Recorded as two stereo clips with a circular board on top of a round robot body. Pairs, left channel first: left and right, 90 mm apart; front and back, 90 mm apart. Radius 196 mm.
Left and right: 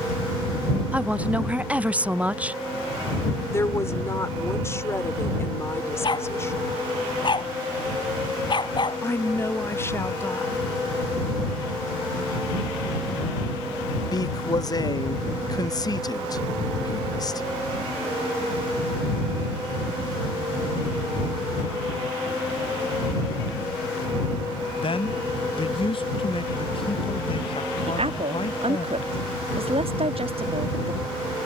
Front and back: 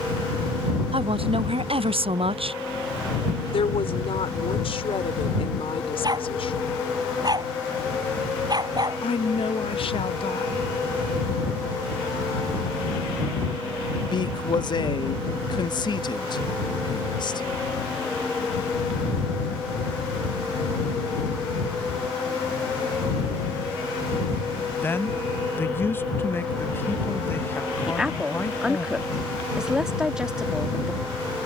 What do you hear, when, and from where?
0.9 s a woman speaking: 165° right
3.5 s a woman speaking: 25° left
6.0 s a dog barking: 130° left
9.0 s a woman speaking: 25° left
14.1 s a man speaking: 40° left
24.8 s a man speaking: 65° left
27.9 s a woman speaking: 95° right